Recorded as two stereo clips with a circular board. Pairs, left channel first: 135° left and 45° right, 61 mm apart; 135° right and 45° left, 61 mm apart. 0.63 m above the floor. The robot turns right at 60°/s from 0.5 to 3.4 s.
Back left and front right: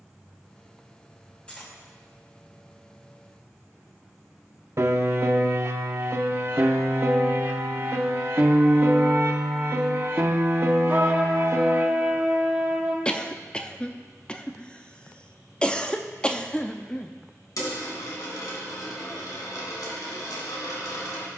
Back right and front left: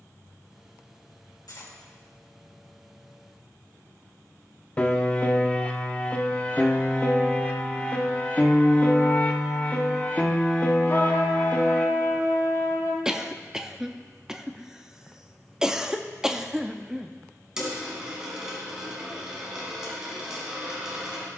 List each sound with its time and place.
1.5 s cutlery clinking: 150° right, 2.5 m; by 1.7 s 135° right, 2.5 m
4.8 s a piano: 70° right, 0.8 m
10.9 s a trumpet: 100° right, 4 m
13.1 s a cough: 100° left, 0.5 m
17.6 s a dropped coin: 125° left, 2.5 m